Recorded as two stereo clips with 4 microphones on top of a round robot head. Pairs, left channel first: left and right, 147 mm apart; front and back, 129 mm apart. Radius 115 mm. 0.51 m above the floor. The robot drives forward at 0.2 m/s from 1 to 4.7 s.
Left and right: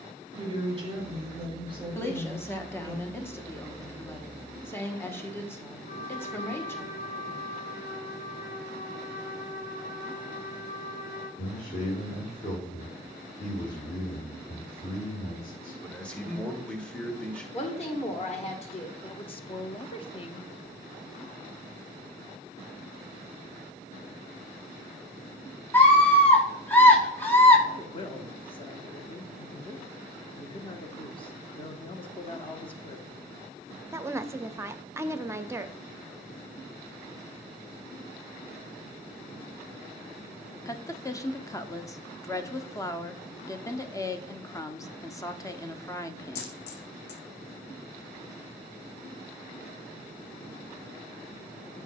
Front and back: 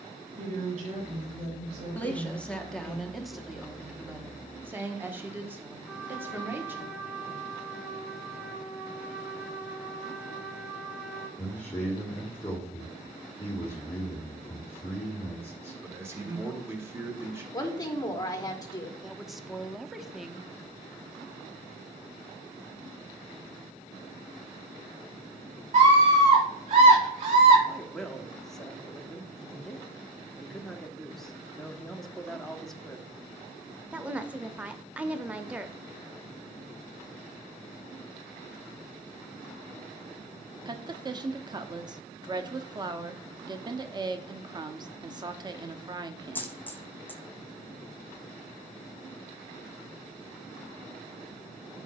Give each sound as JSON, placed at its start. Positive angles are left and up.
{"t": 0.4, "sound": "a woman speaking", "azimuth_deg": -145, "distance_m": 5.0}
{"t": 1.9, "sound": "a woman speaking", "azimuth_deg": 50, "distance_m": 1.2}
{"t": 5.9, "sound": "a trumpet", "azimuth_deg": 100, "distance_m": 2.5}
{"t": 11.4, "sound": "a man speaking", "azimuth_deg": 70, "distance_m": 2.0}
{"t": 15.8, "sound": "a man speaking", "azimuth_deg": 155, "distance_m": 1.3}
{"t": 17.5, "sound": "a woman speaking", "azimuth_deg": 55, "distance_m": 1.7}
{"t": 19.0, "sound": "a woman speaking", "azimuth_deg": 95, "distance_m": 0.9}
{"t": 25.7, "sound": "a scream", "azimuth_deg": 165, "distance_m": 2.5}
{"t": 27.7, "sound": "a man speaking", "azimuth_deg": 85, "distance_m": 1.2}
{"t": 33.9, "sound": "a woman speaking", "azimuth_deg": -120, "distance_m": 0.7}
{"t": 40.6, "sound": "a woman speaking", "azimuth_deg": 145, "distance_m": 0.9}
{"t": 46.4, "sound": "a dropped coin", "azimuth_deg": 75, "distance_m": 1.4}